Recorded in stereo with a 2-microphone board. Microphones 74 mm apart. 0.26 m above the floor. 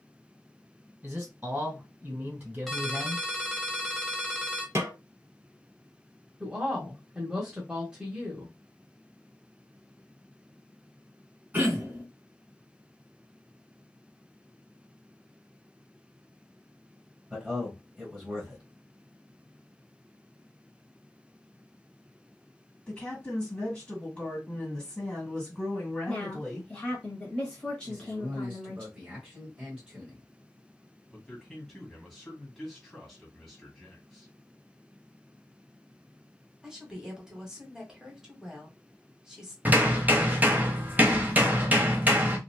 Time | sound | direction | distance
1.0 | a man speaking | 25° right (ahead or behind) | 1.8 m
2.7 | a ringtone | 5° left (ahead or behind) | 0.9 m
4.8 | a snare drum | 40° right (ahead or behind) | 0.8 m
6.4 | a woman speaking | 10° right (ahead or behind) | 1.0 m
11.5 | throat clearing | 25° right (ahead or behind) | 1.3 m
17.3 | a man speaking | 10° right (ahead or behind) | 1.4 m
22.9 | a woman speaking | 20° left (ahead or behind) | 2 m
26.1 | a woman speaking | 15° left (ahead or behind) | 1.0 m
27.9 | a man speaking | 15° right (ahead or behind) | 1.5 m
31.1 | a man speaking | 5° left (ahead or behind) | 1.5 m
36.6 | a woman speaking | 5° right (ahead or behind) | 1.1 m
39.6 | hammering | 20° right (ahead or behind) | 0.7 m